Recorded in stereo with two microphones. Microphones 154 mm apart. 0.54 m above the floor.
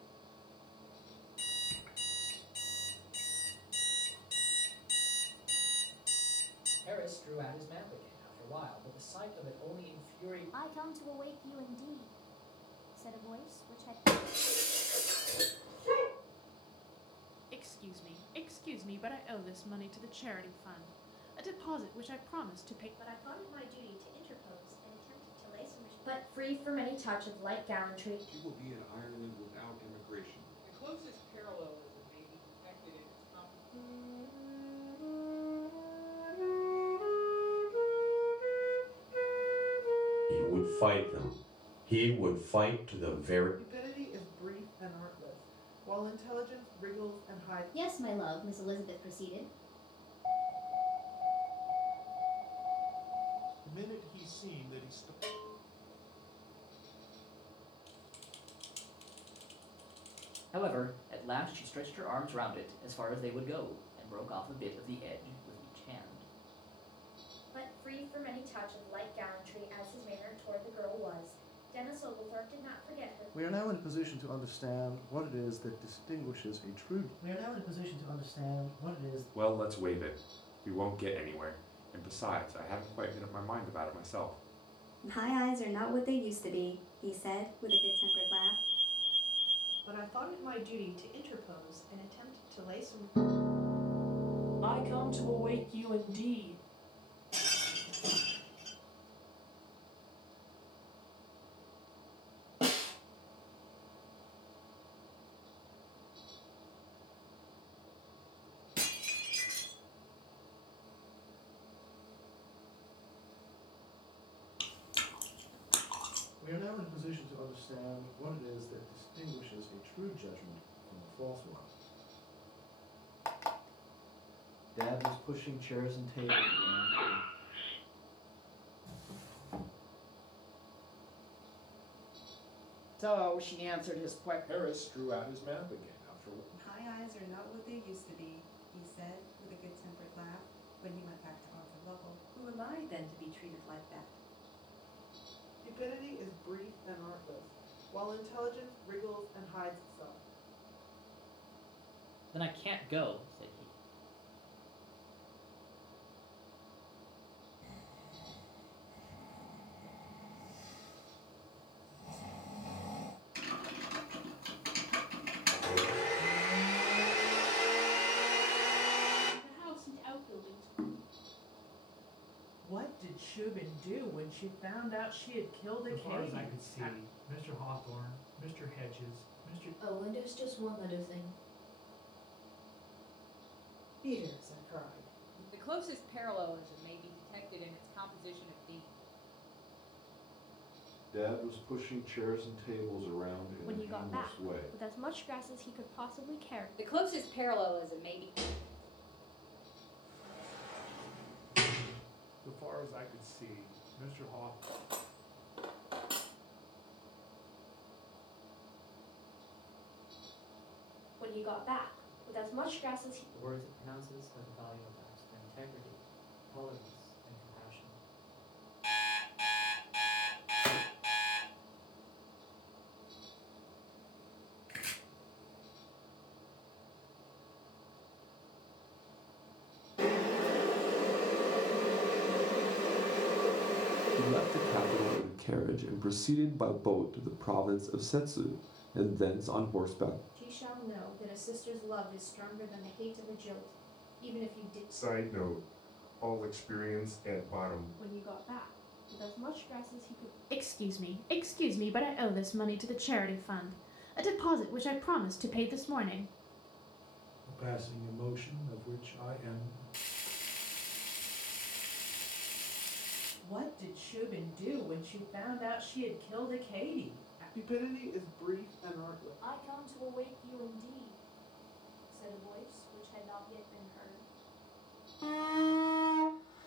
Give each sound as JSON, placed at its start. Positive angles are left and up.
{"t": 1.4, "sound": "an alarm clock", "side_deg": 25, "distance_m": 3.0}
{"t": 6.8, "sound": "a man speaking", "side_deg": -65, "distance_m": 2.5}
{"t": 10.5, "sound": "a woman speaking", "side_deg": 20, "distance_m": 0.6}
{"t": 14.1, "sound": "breaking glass", "side_deg": -70, "distance_m": 2.0}
{"t": 17.5, "sound": "a woman speaking", "side_deg": 0, "distance_m": 0.6}
{"t": 23.0, "sound": "a woman speaking", "side_deg": 35, "distance_m": 2.5}
{"t": 26.1, "sound": "a woman speaking", "side_deg": -55, "distance_m": 2.5}
{"t": 28.3, "sound": "a man speaking", "side_deg": 65, "distance_m": 3.0}
{"t": 30.6, "sound": "a woman speaking", "side_deg": -40, "distance_m": 1.6}
{"t": 33.7, "sound": "a flute", "side_deg": 50, "distance_m": 1.4}
{"t": 40.3, "sound": "a man speaking", "side_deg": -50, "distance_m": 2.5}
{"t": 43.6, "sound": "a woman speaking", "side_deg": -60, "distance_m": 1.5}
{"t": 47.7, "sound": "a woman speaking", "side_deg": 35, "distance_m": 0.8}
{"t": 50.2, "sound": "an alarm", "side_deg": -40, "distance_m": 3.0}
{"t": 53.6, "sound": "a man speaking", "side_deg": 30, "distance_m": 0.9}
{"t": 55.2, "sound": "a bell", "side_deg": 75, "distance_m": 2.5}
{"t": 57.9, "sound": "typing on a keyboard", "side_deg": 45, "distance_m": 0.7}
{"t": 60.5, "sound": "a man speaking", "side_deg": -15, "distance_m": 1.2}
{"t": 67.5, "sound": "a woman speaking", "side_deg": -70, "distance_m": 2.5}
{"t": 73.3, "sound": "a man speaking", "side_deg": 20, "distance_m": 0.6}
{"t": 77.2, "sound": "a man speaking", "side_deg": 65, "distance_m": 3.0}
{"t": 79.3, "sound": "a man speaking", "side_deg": -5, "distance_m": 1.1}
{"t": 85.0, "sound": "a woman speaking", "side_deg": 15, "distance_m": 1.1}
{"t": 87.7, "sound": "a fire alarm", "side_deg": -15, "distance_m": 2.0}
{"t": 89.9, "sound": "a woman speaking", "side_deg": -50, "distance_m": 1.5}
{"t": 93.2, "sound": "a piano", "side_deg": 70, "distance_m": 2.5}
{"t": 94.6, "sound": "a woman speaking", "side_deg": 55, "distance_m": 2.5}
{"t": 97.3, "sound": "a rattle", "side_deg": -45, "distance_m": 1.4}
{"t": 102.6, "sound": "a snare drum", "side_deg": -45, "distance_m": 1.4}
{"t": 108.8, "sound": "dishes clattering", "side_deg": -65, "distance_m": 1.6}
{"t": 114.6, "sound": "chewing", "side_deg": 35, "distance_m": 0.7}
{"t": 116.4, "sound": "a man speaking", "side_deg": -55, "distance_m": 1.4}
{"t": 123.2, "sound": "an alarm clock", "side_deg": 15, "distance_m": 0.8}
{"t": 124.8, "sound": "a man speaking", "side_deg": 20, "distance_m": 1.2}
{"t": 126.2, "sound": "a scream", "side_deg": 30, "distance_m": 1.4}
{"t": 128.9, "sound": "a drawer", "side_deg": -25, "distance_m": 0.8}
{"t": 133.0, "sound": "a woman speaking", "side_deg": 5, "distance_m": 0.6}
{"t": 134.5, "sound": "a man speaking", "side_deg": -20, "distance_m": 1.3}
{"t": 136.5, "sound": "a woman speaking", "side_deg": 60, "distance_m": 2.0}
{"t": 142.3, "sound": "a woman speaking", "side_deg": -10, "distance_m": 1.6}
{"t": 145.6, "sound": "a woman speaking", "side_deg": 45, "distance_m": 2.5}
{"t": 152.3, "sound": "a man speaking", "side_deg": -40, "distance_m": 0.8}
{"t": 157.6, "sound": "snoring", "side_deg": 55, "distance_m": 1.1}
{"t": 163.3, "sound": "typing on a keyboard", "side_deg": -85, "distance_m": 2.0}
{"t": 165.5, "sound": "a blender", "side_deg": 45, "distance_m": 1.7}
{"t": 169.4, "sound": "a woman speaking", "side_deg": 40, "distance_m": 1.6}
{"t": 170.8, "sound": "knocking", "side_deg": 15, "distance_m": 1.0}
{"t": 172.6, "sound": "a woman speaking", "side_deg": 25, "distance_m": 3.0}
{"t": 175.9, "sound": "a man speaking", "side_deg": 10, "distance_m": 2.5}
{"t": 179.8, "sound": "a woman speaking", "side_deg": 50, "distance_m": 2.5}
{"t": 184.0, "sound": "a woman speaking", "side_deg": -40, "distance_m": 1.6}
{"t": 185.5, "sound": "a woman speaking", "side_deg": -25, "distance_m": 0.7}
{"t": 191.1, "sound": "a man speaking", "side_deg": -25, "distance_m": 1.2}
{"t": 193.7, "sound": "a woman speaking", "side_deg": 5, "distance_m": 0.6}
{"t": 196.8, "sound": "a woman speaking", "side_deg": 35, "distance_m": 1.0}
{"t": 198.4, "sound": "a rattle", "side_deg": -55, "distance_m": 1.6}
{"t": 202.4, "sound": "a man speaking", "side_deg": -15, "distance_m": 1.1}
{"t": 204.6, "sound": "cutlery clinking", "side_deg": -35, "distance_m": 0.5}
{"t": 211.2, "sound": "a woman speaking", "side_deg": 60, "distance_m": 2.5}
{"t": 213.3, "sound": "a man speaking", "side_deg": 30, "distance_m": 2.5}
{"t": 218.8, "sound": "an alarm clock", "side_deg": 45, "distance_m": 2.0}
{"t": 220.6, "sound": "a gunshot", "side_deg": 10, "distance_m": 1.0}
{"t": 224.7, "sound": "chopping", "side_deg": -10, "distance_m": 1.3}
{"t": 230.0, "sound": "boiling", "side_deg": 35, "distance_m": 2.5}
{"t": 234.2, "sound": "a man speaking", "side_deg": -25, "distance_m": 0.6}
{"t": 240.3, "sound": "a woman speaking", "side_deg": -55, "distance_m": 2.0}
{"t": 244.9, "sound": "a man speaking", "side_deg": 30, "distance_m": 3.0}
{"t": 248.0, "sound": "a woman speaking", "side_deg": 20, "distance_m": 0.9}
{"t": 250.5, "sound": "a woman speaking", "side_deg": 15, "distance_m": 0.6}
{"t": 257.5, "sound": "a man speaking", "side_deg": -35, "distance_m": 1.7}
{"t": 259.9, "sound": "frying", "side_deg": 65, "distance_m": 0.8}
{"t": 263.4, "sound": "a woman speaking", "side_deg": -35, "distance_m": 2.5}
{"t": 267.6, "sound": "a woman speaking", "side_deg": 40, "distance_m": 1.2}
{"t": 269.4, "sound": "a woman speaking", "side_deg": 30, "distance_m": 3.0}
{"t": 275.2, "sound": "a shout", "side_deg": 30, "distance_m": 0.7}